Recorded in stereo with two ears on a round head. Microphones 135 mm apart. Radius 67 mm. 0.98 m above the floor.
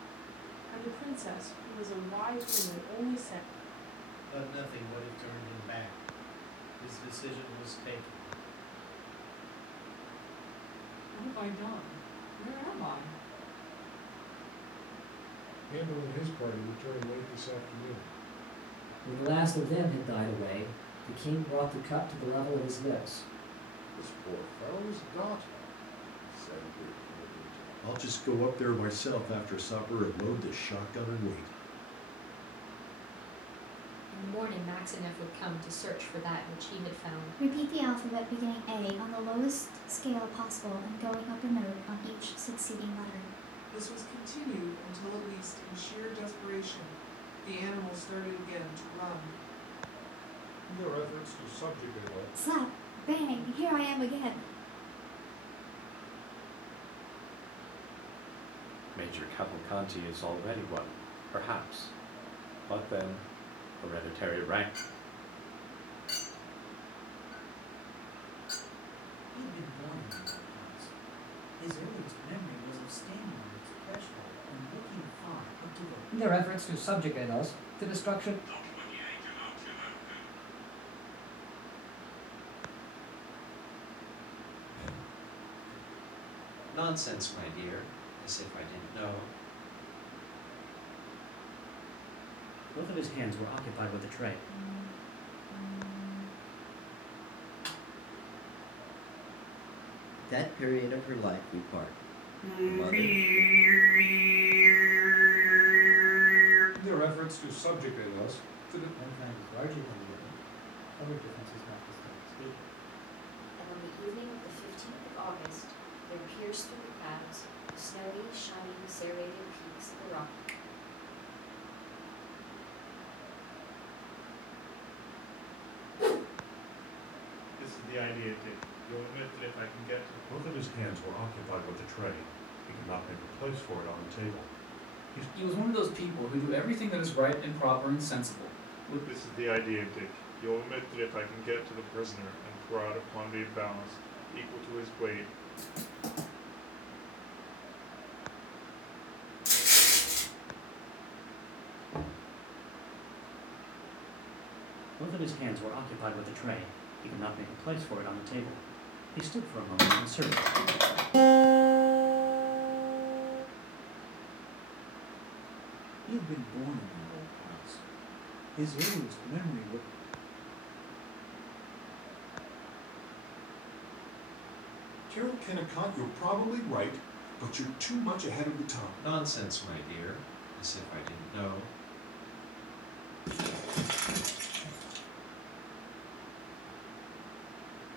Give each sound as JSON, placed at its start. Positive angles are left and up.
{"t": 0.7, "sound": "a woman speaking", "side_deg": -45, "distance_m": 0.9}
{"t": 2.4, "sound": "cutlery clinking", "side_deg": 70, "distance_m": 0.7}
{"t": 4.3, "sound": "a man speaking", "side_deg": 65, "distance_m": 1.9}
{"t": 11.1, "sound": "a woman speaking", "side_deg": 65, "distance_m": 1.4}
{"t": 15.7, "sound": "a man speaking", "side_deg": 55, "distance_m": 0.8}
{"t": 19.1, "sound": "a man speaking", "side_deg": 70, "distance_m": 1.9}
{"t": 24.0, "sound": "a man speaking", "side_deg": 50, "distance_m": 0.7}
{"t": 27.8, "sound": "a man speaking", "side_deg": 70, "distance_m": 0.6}
{"t": 34.1, "sound": "a woman speaking", "side_deg": -25, "distance_m": 1.0}
{"t": 37.4, "sound": "a woman speaking", "side_deg": -20, "distance_m": 0.7}
{"t": 43.7, "sound": "a woman speaking", "side_deg": 60, "distance_m": 2.0}
{"t": 50.7, "sound": "a man speaking", "side_deg": 40, "distance_m": 0.7}
{"t": 52.4, "sound": "a woman speaking", "side_deg": -35, "distance_m": 0.6}
{"t": 59.0, "sound": "a man speaking", "side_deg": -25, "distance_m": 0.6}
{"t": 64.7, "sound": "a clink", "side_deg": 70, "distance_m": 1.9}
{"t": 69.3, "sound": "a man speaking", "side_deg": 60, "distance_m": 2.0}
{"t": 76.1, "sound": "a man speaking", "side_deg": 10, "distance_m": 1.0}
{"t": 78.5, "sound": "whispering", "side_deg": 85, "distance_m": 1.6}
{"t": 84.8, "sound": "breathing", "side_deg": 15, "distance_m": 0.9}
{"t": 86.7, "sound": "a man speaking", "side_deg": 60, "distance_m": 1.9}
{"t": 92.8, "sound": "a man speaking", "side_deg": 65, "distance_m": 0.7}
{"t": 94.5, "sound": "a phone buzzing", "side_deg": 25, "distance_m": 0.9}
{"t": 97.7, "sound": "a snare drum", "side_deg": 15, "distance_m": 0.7}
{"t": 100.2, "sound": "a man speaking", "side_deg": 70, "distance_m": 0.5}
{"t": 102.4, "sound": "singing", "side_deg": 40, "distance_m": 1.5}
{"t": 106.8, "sound": "a man speaking", "side_deg": 65, "distance_m": 1.2}
{"t": 109.0, "sound": "a man speaking", "side_deg": 50, "distance_m": 1.3}
{"t": 113.6, "sound": "a woman speaking", "side_deg": 60, "distance_m": 1.7}
{"t": 120.5, "sound": "a finger snap", "side_deg": -50, "distance_m": 0.8}
{"t": 126.0, "sound": "a whoosh", "side_deg": 75, "distance_m": 1.3}
{"t": 127.6, "sound": "a man speaking", "side_deg": 70, "distance_m": 1.1}
{"t": 130.3, "sound": "a man speaking", "side_deg": 50, "distance_m": 1.3}
{"t": 135.3, "sound": "a man speaking", "side_deg": 70, "distance_m": 1.7}
{"t": 139.1, "sound": "a man speaking", "side_deg": -5, "distance_m": 0.5}
{"t": 145.6, "sound": "writing", "side_deg": 60, "distance_m": 1.5}
{"t": 149.4, "sound": "an explosion", "side_deg": 70, "distance_m": 0.9}
{"t": 151.9, "sound": "knocking", "side_deg": 10, "distance_m": 0.6}
{"t": 155.0, "sound": "a man speaking", "side_deg": -30, "distance_m": 0.7}
{"t": 159.8, "sound": "typing on a keyboard", "side_deg": 20, "distance_m": 0.6}
{"t": 161.1, "sound": "a guitar", "side_deg": -60, "distance_m": 0.7}
{"t": 166.1, "sound": "a man speaking", "side_deg": -40, "distance_m": 0.7}
{"t": 168.8, "sound": "a camera shutter", "side_deg": 45, "distance_m": 1.1}
{"t": 175.1, "sound": "a man speaking", "side_deg": 45, "distance_m": 1.1}
{"t": 179.0, "sound": "a man speaking", "side_deg": 70, "distance_m": 1.9}
{"t": 183.3, "sound": "crumpling", "side_deg": -25, "distance_m": 0.7}